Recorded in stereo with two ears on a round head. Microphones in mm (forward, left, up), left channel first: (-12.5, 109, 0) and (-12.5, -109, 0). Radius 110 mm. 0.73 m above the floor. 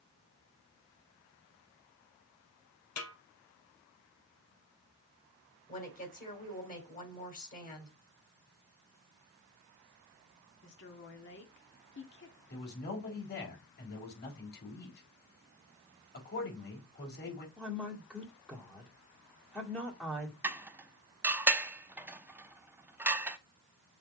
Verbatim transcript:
When it gets here, we will make one more stand. Mister Roy Lake, he kicked... There was nobody there, and there was nothing to eat. Accordingly, Jose went... Why, my good God, have not I...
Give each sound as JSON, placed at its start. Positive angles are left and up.
{"t": 3.0, "sound": "a snare drum", "side_deg": 80, "distance_m": 4.0}
{"t": 5.7, "sound": "a woman speaking", "side_deg": 35, "distance_m": 3.5}
{"t": 10.6, "sound": "a woman speaking", "side_deg": 45, "distance_m": 1.5}
{"t": 12.5, "sound": "a man speaking", "side_deg": 45, "distance_m": 4.0}
{"t": 17.6, "sound": "a woman speaking", "side_deg": 5, "distance_m": 1.8}
{"t": 20.4, "sound": "dishes clattering", "side_deg": -5, "distance_m": 0.6}